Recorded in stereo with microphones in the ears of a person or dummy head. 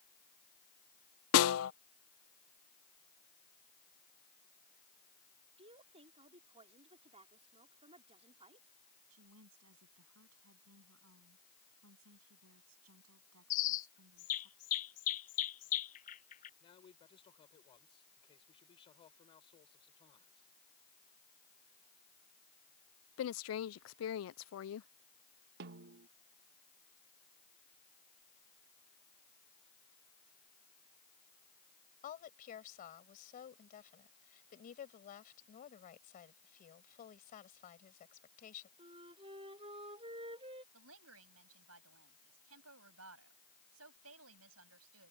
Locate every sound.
1.3 s a snare drum: 85° left
5.6 s a woman speaking: 30° right (ahead or behind)
9.1 s a woman speaking: 80° right
13.5 s a bird: 45° left (ahead or behind)
16.6 s a man speaking: 30° left (ahead or behind)
23.2 s a woman speaking: 80° left
25.6 s a snare drum: 50° right (ahead or behind)
32.0 s a woman speaking: 45° left (ahead or behind)
38.8 s a flute: 30° right (ahead or behind)
40.7 s a woman speaking: 85° right